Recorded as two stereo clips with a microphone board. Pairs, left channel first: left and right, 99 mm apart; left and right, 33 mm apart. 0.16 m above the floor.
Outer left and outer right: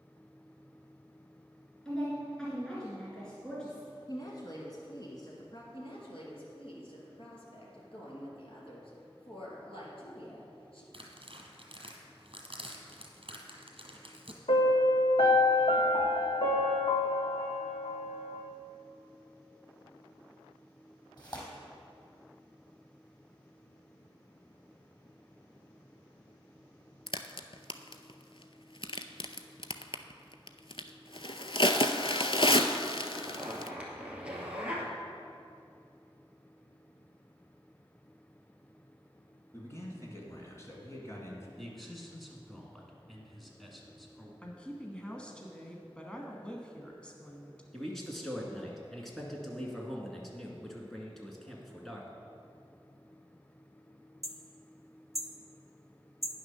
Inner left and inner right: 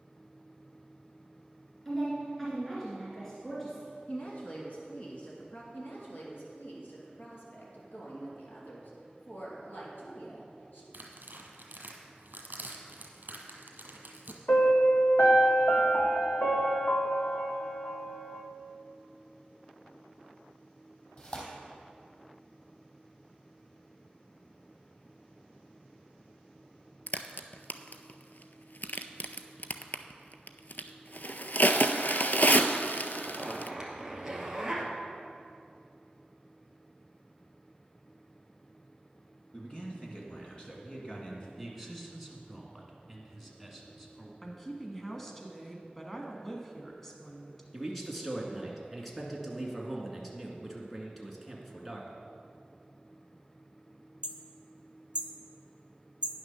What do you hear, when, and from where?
1.9 s a woman speaking: 5° left (ahead or behind), 2 m
4.1 s a woman speaking: 45° left (ahead or behind), 1.4 m
5.7 s a woman speaking: 65° left (ahead or behind), 3 m
10.9 s tearing paper: 65° right (ahead or behind), 1.4 m
14.5 s a piano: 85° left, 1.5 m
21.2 s tearing paper: 40° left (ahead or behind), 3.5 m
27.1 s a crack: 65° left (ahead or behind), 0.5 m
33.2 s a zipper: 10° right (ahead or behind), 1.9 m
39.5 s a man speaking: 30° left (ahead or behind), 2 m
41.6 s a man speaking: centre (ahead or behind), 1.7 m
44.4 s a woman speaking: 10° left (ahead or behind), 1.1 m
47.7 s a man speaking: 5° left (ahead or behind), 1.7 m
54.2 s hammering: 35° right (ahead or behind), 1.0 m